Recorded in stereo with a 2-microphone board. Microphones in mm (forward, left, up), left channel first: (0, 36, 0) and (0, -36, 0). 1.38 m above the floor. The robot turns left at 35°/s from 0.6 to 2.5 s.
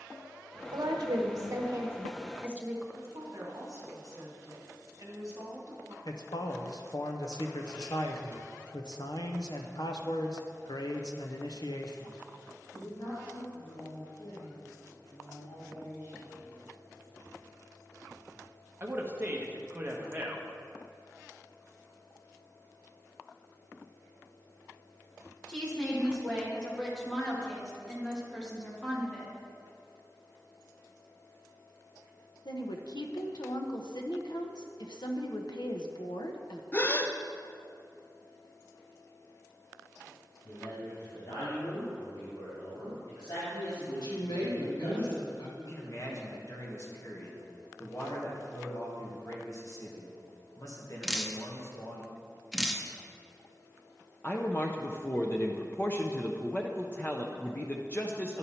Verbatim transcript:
Largely sentences and to record. There are also associated and resolved. Its followers formed a secret society with signs and passwords, grades, and initiations. I would have stayed if it could have availed. Cheese made in this way is a rich, mild taste, and most persons are fond of it. Then he would keep it till Uncle Sidney comes if somebody would pay his board? He went into the dining room when we were alone, exactly as the cheese made in the guns. You can imagine that during this period, the water that flowed off through the Great Mississippi must have been the longest water. I remarked before that in proportion to the poetical talent would be the justice of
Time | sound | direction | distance
0.7 | a woman speaking | 100° right | 1.0 m
3.0 | a woman speaking | 50° right (ahead or behind) | 2.5 m
6.0 | a man speaking | 70° left (ahead or behind) | 0.8 m
12.7 | a woman speaking | 60° left (ahead or behind) | 2 m
18.8 | a man speaking | 30° right (ahead or behind) | 1.1 m
25.5 | a woman speaking | 10° left (ahead or behind) | 2 m
32.5 | a woman speaking | 80° left | 0.9 m
36.7 | a gasp | 25° left (ahead or behind) | 0.5 m
40.4 | a man speaking | 80° left | 3 m
44.0 | a woman speaking | 90° left | 2 m
45.6 | a man speaking | 45° left (ahead or behind) | 1.7 m
51.0 | dripping | centre (ahead or behind) | 0.7 m
54.2 | a man speaking | 30° left (ahead or behind) | 0.5 m